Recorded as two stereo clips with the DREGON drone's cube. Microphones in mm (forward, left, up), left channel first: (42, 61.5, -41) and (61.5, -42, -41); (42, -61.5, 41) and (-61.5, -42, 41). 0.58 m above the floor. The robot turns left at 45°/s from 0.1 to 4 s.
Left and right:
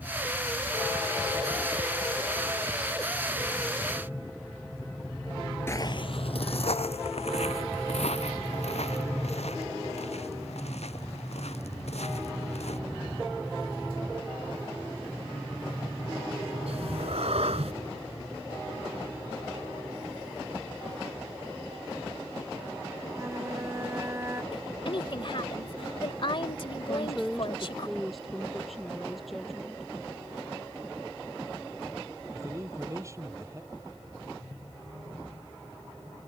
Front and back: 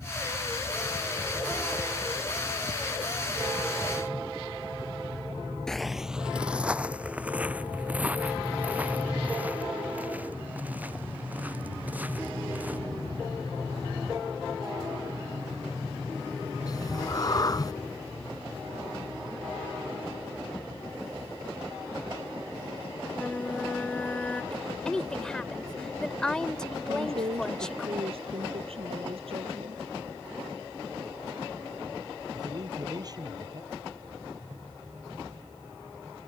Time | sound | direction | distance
5.7 | footsteps | 65° left | ?
16.7 | a cat meowing | 65° right | ?
23.1 | a flute | 75° right | ?
24.5 | a woman speaking | 70° left | ?
26.9 | a woman speaking | 170° right | ?
32.3 | a man speaking | 140° right | ?